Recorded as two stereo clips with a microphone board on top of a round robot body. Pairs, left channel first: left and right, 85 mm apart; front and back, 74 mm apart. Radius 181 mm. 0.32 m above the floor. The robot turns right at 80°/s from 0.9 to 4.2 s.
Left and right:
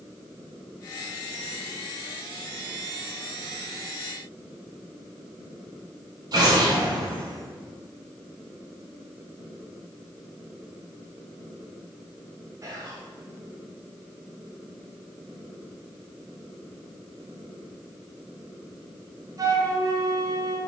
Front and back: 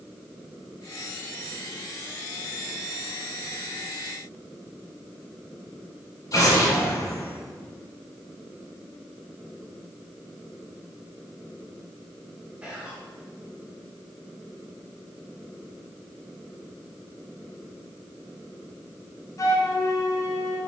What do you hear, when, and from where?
6.3 s an explosion: 45° right, 0.9 m
12.6 s whispering: 110° right, 1.8 m
19.4 s a flute: 45° right, 0.8 m